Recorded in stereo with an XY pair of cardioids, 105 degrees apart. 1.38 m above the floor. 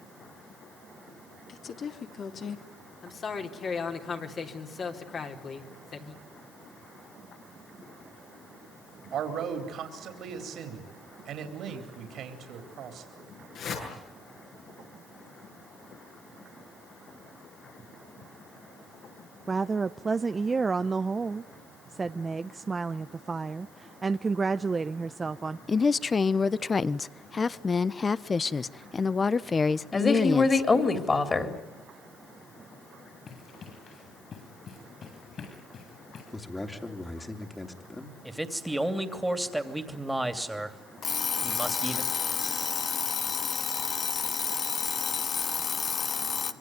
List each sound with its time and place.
1.5 s a woman speaking: 55° left, 4 m; by 2.6 s 50° left, 2.5 m
3.0 s a man speaking: 45° left, 4 m
9.1 s a man speaking: 70° right, 4 m
13.6 s a whoosh: 70° left, 8 m
19.5 s a woman speaking: 30° right, 0.7 m
25.7 s a woman speaking: 30° left, 1.0 m
29.9 s a woman speaking: 30° left, 4 m
33.3 s running footsteps: 55° left, 9 m
36.3 s a man speaking: 15° left, 3 m
38.2 s a man speaking: 10° right, 3 m
41.0 s an alarm clock: 45° left, 1.4 m